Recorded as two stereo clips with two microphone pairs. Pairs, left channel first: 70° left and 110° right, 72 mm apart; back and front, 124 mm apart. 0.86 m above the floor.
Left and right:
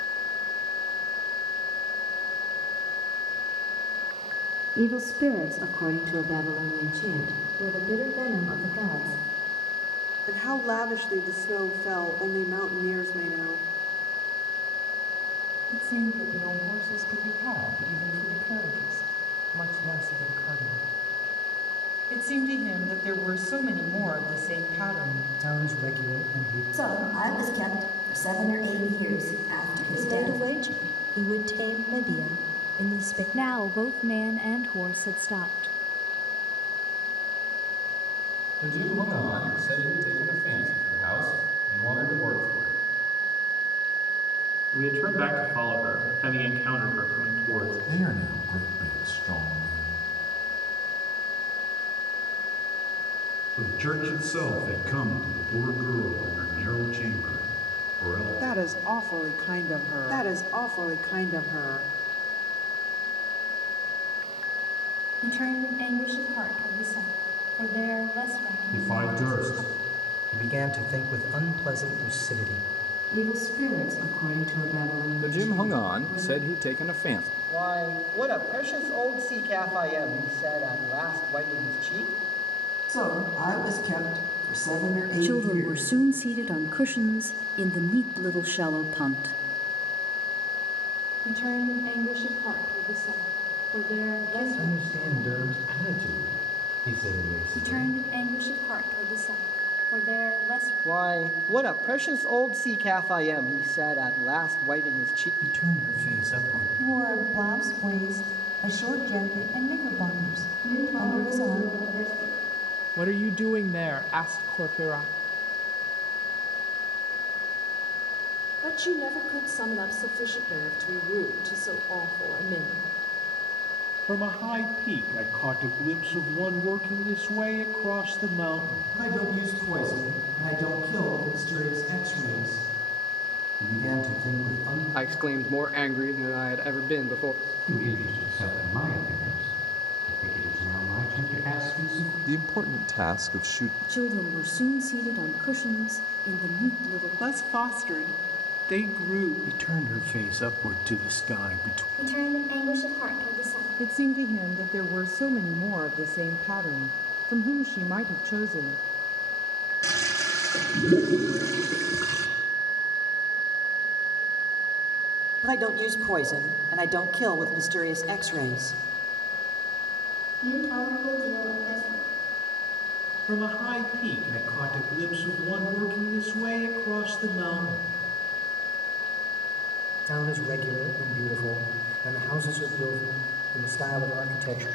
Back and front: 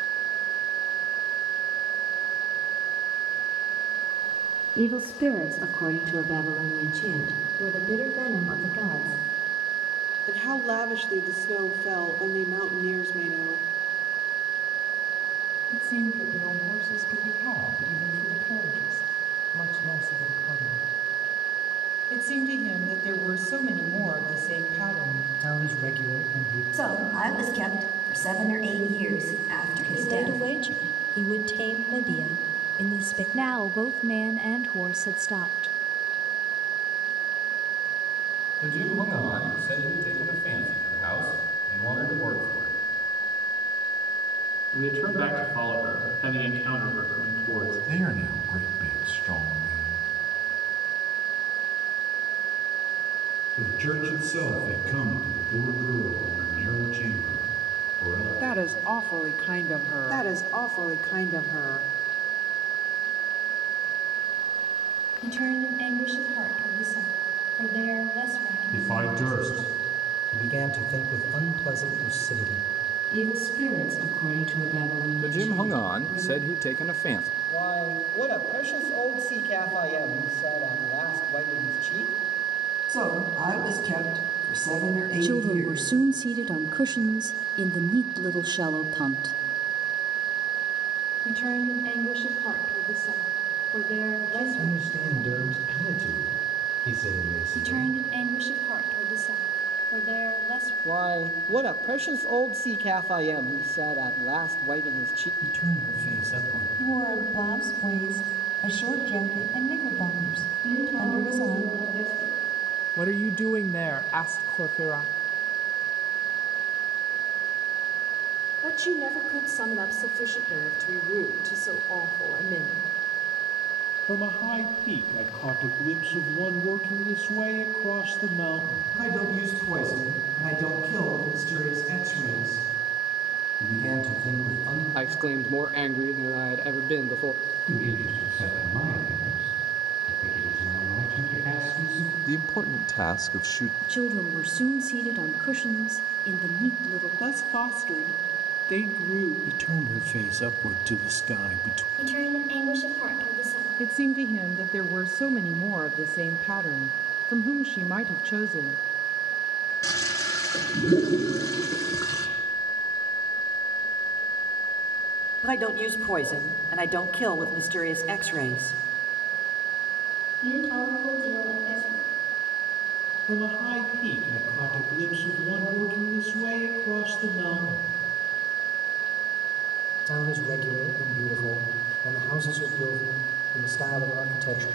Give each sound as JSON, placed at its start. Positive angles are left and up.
{"t": 4.8, "sound": "a woman speaking", "azimuth_deg": -75, "distance_m": 1.1}
{"t": 10.3, "sound": "a woman speaking", "azimuth_deg": 25, "distance_m": 2.0}
{"t": 15.7, "sound": "a woman speaking", "azimuth_deg": -160, "distance_m": 4.5}
{"t": 22.1, "sound": "a woman speaking", "azimuth_deg": -30, "distance_m": 4.5}
{"t": 25.4, "sound": "a man speaking", "azimuth_deg": 100, "distance_m": 4.5}
{"t": 26.7, "sound": "a woman speaking", "azimuth_deg": 95, "distance_m": 7.5}
{"t": 29.9, "sound": "a woman speaking", "azimuth_deg": -135, "distance_m": 3.5}
{"t": 33.3, "sound": "a woman speaking", "azimuth_deg": 70, "distance_m": 0.7}
{"t": 38.6, "sound": "a man speaking", "azimuth_deg": 105, "distance_m": 6.5}
{"t": 44.7, "sound": "a man speaking", "azimuth_deg": -45, "distance_m": 7.5}
{"t": 47.9, "sound": "a man speaking", "azimuth_deg": 80, "distance_m": 5.0}
{"t": 53.6, "sound": "a man speaking", "azimuth_deg": -5, "distance_m": 9.0}
{"t": 58.4, "sound": "a woman speaking", "azimuth_deg": -75, "distance_m": 1.3}
{"t": 60.1, "sound": "a woman speaking", "azimuth_deg": 115, "distance_m": 1.9}
{"t": 65.2, "sound": "a woman speaking", "azimuth_deg": 15, "distance_m": 5.0}
{"t": 68.7, "sound": "a man speaking", "azimuth_deg": 90, "distance_m": 6.0}
{"t": 70.3, "sound": "a man speaking", "azimuth_deg": 155, "distance_m": 4.0}
{"t": 73.1, "sound": "a woman speaking", "azimuth_deg": 40, "distance_m": 7.0}
{"t": 75.2, "sound": "a man speaking", "azimuth_deg": 115, "distance_m": 0.8}
{"t": 77.5, "sound": "a man speaking", "azimuth_deg": 175, "distance_m": 3.5}
{"t": 82.9, "sound": "a woman speaking", "azimuth_deg": 55, "distance_m": 6.5}
{"t": 85.1, "sound": "a woman speaking", "azimuth_deg": -50, "distance_m": 1.3}
{"t": 91.2, "sound": "a woman speaking", "azimuth_deg": 100, "distance_m": 3.0}
{"t": 94.2, "sound": "a man speaking", "azimuth_deg": 5, "distance_m": 3.0}
{"t": 97.5, "sound": "a woman speaking", "azimuth_deg": 20, "distance_m": 2.5}
{"t": 100.8, "sound": "a man speaking", "azimuth_deg": -10, "distance_m": 1.3}
{"t": 105.4, "sound": "a man speaking", "azimuth_deg": -25, "distance_m": 5.5}
{"t": 106.8, "sound": "a woman speaking", "azimuth_deg": -130, "distance_m": 5.0}
{"t": 110.6, "sound": "a woman speaking", "azimuth_deg": 35, "distance_m": 6.5}
{"t": 113.0, "sound": "a woman speaking", "azimuth_deg": -140, "distance_m": 0.7}
{"t": 118.6, "sound": "a woman speaking", "azimuth_deg": 60, "distance_m": 2.0}
{"t": 124.1, "sound": "a man speaking", "azimuth_deg": 175, "distance_m": 1.7}
{"t": 128.9, "sound": "a man speaking", "azimuth_deg": 65, "distance_m": 9.0}
{"t": 133.6, "sound": "a man speaking", "azimuth_deg": 50, "distance_m": 7.5}
{"t": 134.9, "sound": "a man speaking", "azimuth_deg": 0, "distance_m": 1.2}
{"t": 137.4, "sound": "a man speaking", "azimuth_deg": -10, "distance_m": 5.5}
{"t": 142.3, "sound": "a man speaking", "azimuth_deg": -120, "distance_m": 0.8}
{"t": 143.8, "sound": "a woman speaking", "azimuth_deg": 80, "distance_m": 1.7}
{"t": 147.2, "sound": "a woman speaking", "azimuth_deg": 165, "distance_m": 1.7}
{"t": 149.5, "sound": "a man speaking", "azimuth_deg": 0, "distance_m": 1.3}
{"t": 152.0, "sound": "a woman speaking", "azimuth_deg": 20, "distance_m": 4.5}
{"t": 153.8, "sound": "a woman speaking", "azimuth_deg": -80, "distance_m": 1.0}
{"t": 159.8, "sound": "a toilet flushing", "azimuth_deg": 115, "distance_m": 4.5}
{"t": 165.4, "sound": "a man speaking", "azimuth_deg": -105, "distance_m": 2.0}
{"t": 170.4, "sound": "a woman speaking", "azimuth_deg": 50, "distance_m": 9.0}
{"t": 173.3, "sound": "a man speaking", "azimuth_deg": -25, "distance_m": 8.5}
{"t": 180.1, "sound": "a man speaking", "azimuth_deg": 125, "distance_m": 4.0}